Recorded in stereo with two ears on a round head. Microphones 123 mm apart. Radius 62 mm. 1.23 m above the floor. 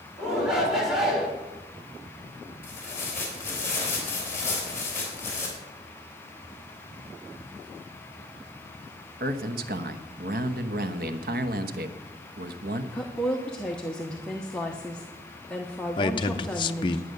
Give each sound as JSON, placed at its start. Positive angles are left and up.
{"t": 0.2, "sound": "a shout", "side_deg": -5, "distance_m": 4.5}
{"t": 2.6, "sound": "tearing paper", "side_deg": 15, "distance_m": 4.0}
{"t": 9.2, "sound": "a man speaking", "side_deg": -80, "distance_m": 1.0}
{"t": 12.9, "sound": "a woman speaking", "side_deg": 5, "distance_m": 1.0}
{"t": 16.0, "sound": "a man speaking", "side_deg": 35, "distance_m": 0.7}